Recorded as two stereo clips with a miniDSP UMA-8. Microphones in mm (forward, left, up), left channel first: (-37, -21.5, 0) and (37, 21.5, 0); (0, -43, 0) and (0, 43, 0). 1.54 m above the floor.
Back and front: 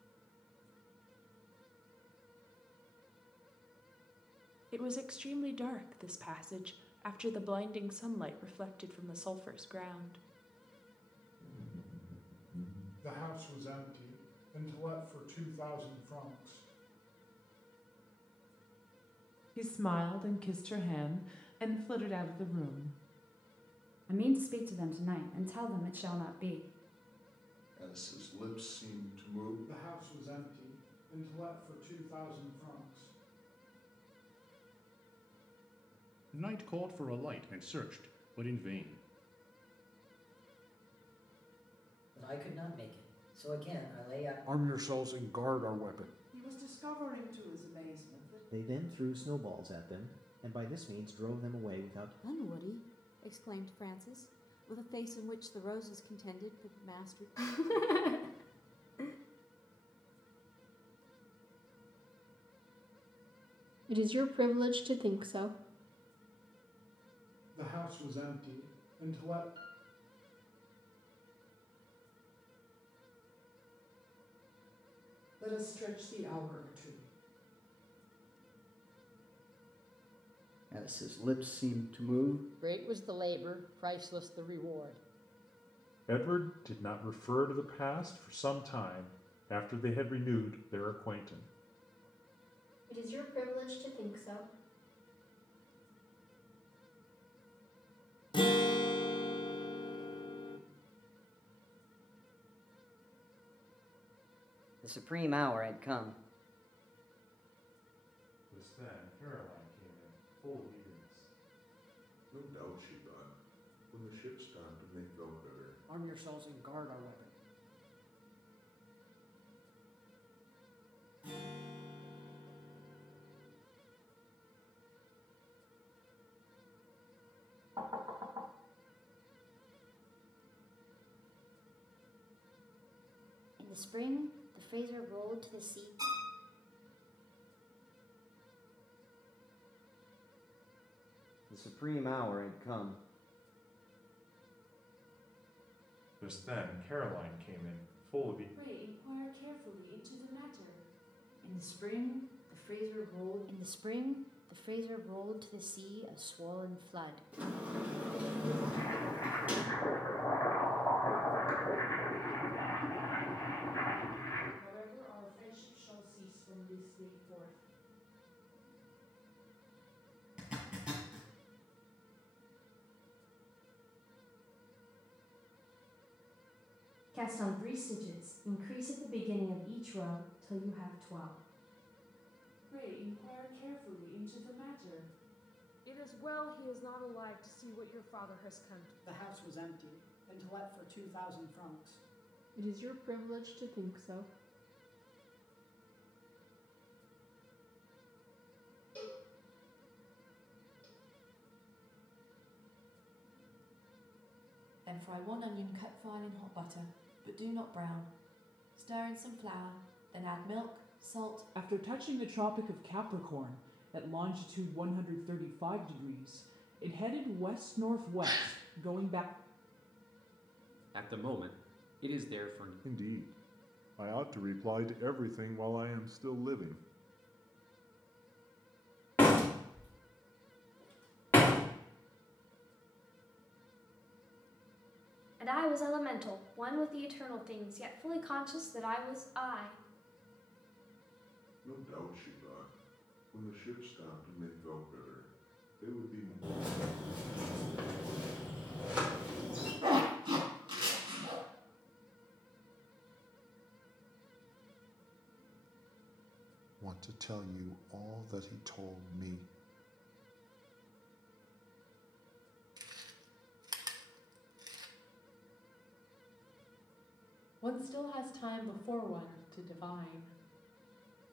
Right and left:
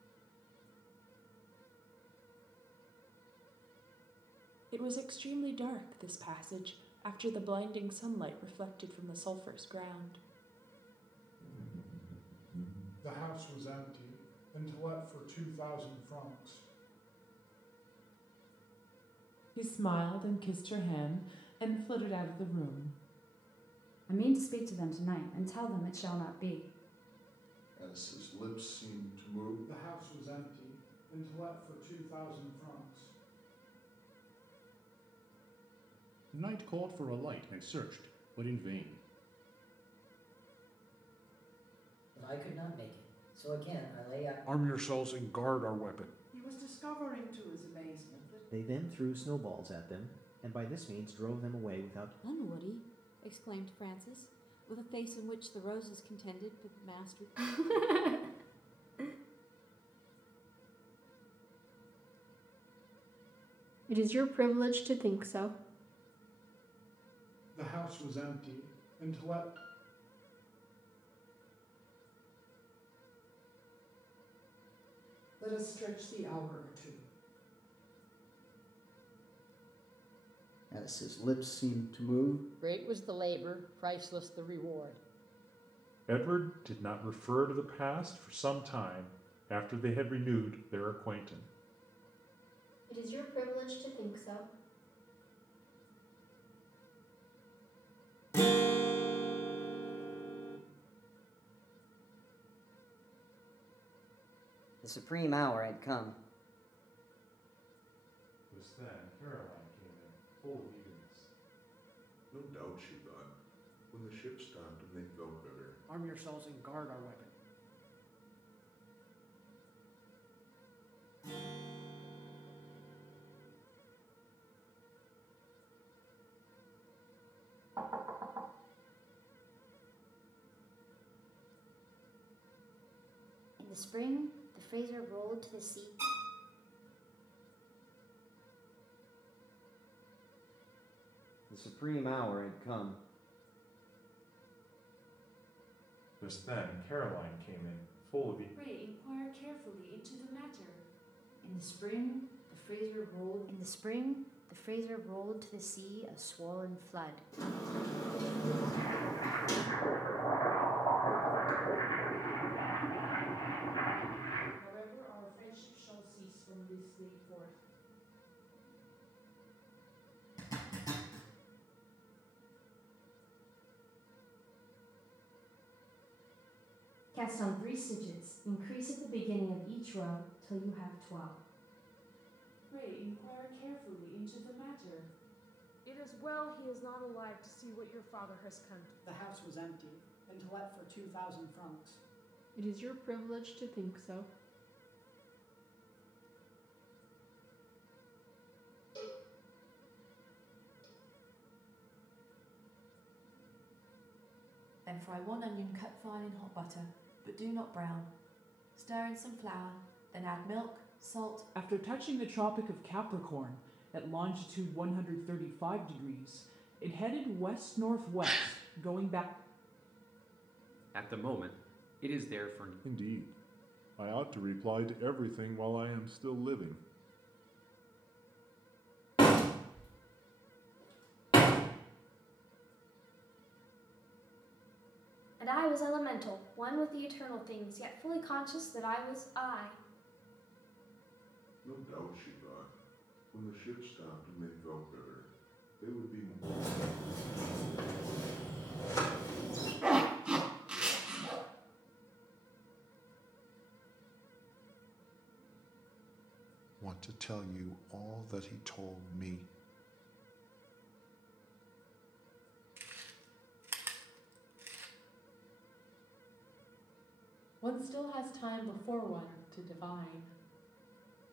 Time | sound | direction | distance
4.7 | a woman speaking | 110° left | 0.8 m
11.4 | laughter | 100° right | 6 m
13.0 | a man speaking | 90° right | 5.5 m
19.6 | a woman speaking | 70° right | 0.8 m
24.1 | a woman speaking | 35° right | 0.9 m
27.8 | a man speaking | 65° right | 3.5 m
29.6 | a man speaking | 80° right | 5 m
36.3 | a man speaking | 110° left | 0.7 m
42.1 | a man speaking | 65° right | 4.5 m
44.5 | a man speaking | 5° right | 0.8 m
46.3 | a woman speaking | 25° right | 4 m
48.5 | a man speaking | 30° left | 0.6 m
52.2 | a woman speaking | 110° right | 0.7 m
57.4 | laughter | 165° left | 0.8 m
63.9 | a woman speaking | 25° left | 0.7 m
67.5 | a man speaking | 10° left | 1.7 m
69.5 | a piano | 5° left | 2 m
75.4 | a woman speaking | 50° right | 3 m
80.7 | a man speaking | 45° right | 0.7 m
82.6 | a woman speaking | 60° left | 0.6 m
86.1 | a man speaking | 160° left | 0.6 m
92.9 | a woman speaking | 90° right | 5.5 m
98.3 | a guitar | 145° right | 1.1 m
104.8 | a man speaking | 45° right | 0.6 m
108.5 | a man speaking | 100° right | 4 m
112.3 | a man speaking | 5° right | 3.5 m
115.9 | a man speaking | 20° left | 1.4 m
121.2 | a guitar | 45° right | 5 m
127.8 | knocking | 45° left | 1.4 m
133.6 | a woman speaking | 55° left | 0.9 m
136.0 | a violin | 45° left | 1.7 m
141.5 | a man speaking | 105° right | 0.6 m
146.2 | a man speaking | 50° right | 1.8 m
148.6 | a woman speaking | 5° right | 3.5 m
151.4 | a woman speaking | 100° right | 5 m
153.5 | a woman speaking | 35° left | 0.8 m
157.3 | a sliding door | 40° right | 1.5 m
158.7 | boiling | 100° right | 4.5 m
164.6 | a woman speaking | 50° right | 4.5 m
170.4 | a zipper | 50° right | 6 m
177.1 | a woman speaking | 50° right | 1.8 m
182.7 | a woman speaking | 85° right | 5 m
185.9 | a woman speaking | 125° right | 0.7 m
189.0 | a man speaking | 120° right | 2 m
192.6 | a woman speaking | 10° left | 0.7 m
198.9 | a cowbell | 80° right | 5.5 m
204.9 | a woman speaking | 35° left | 1.6 m
211.6 | a woman speaking | 30° left | 0.7 m
218.2 | a gasp | 10° left | 0.9 m
220.9 | a man speaking | 25° left | 1.0 m
222.8 | a man speaking | 70° left | 0.6 m
229.2 | a door slam | 85° right | 2.5 m
235.4 | a woman speaking | 50° right | 1.8 m
241.6 | a man speaking | 75° right | 3 m
246.4 | a bird | 45° right | 5.5 m
249.8 | a zipper | 10° left | 3.5 m
256.8 | a man speaking | 5° right | 0.6 m
262.8 | chewing | 35° left | 0.8 m
267.6 | a woman speaking | 115° right | 2 m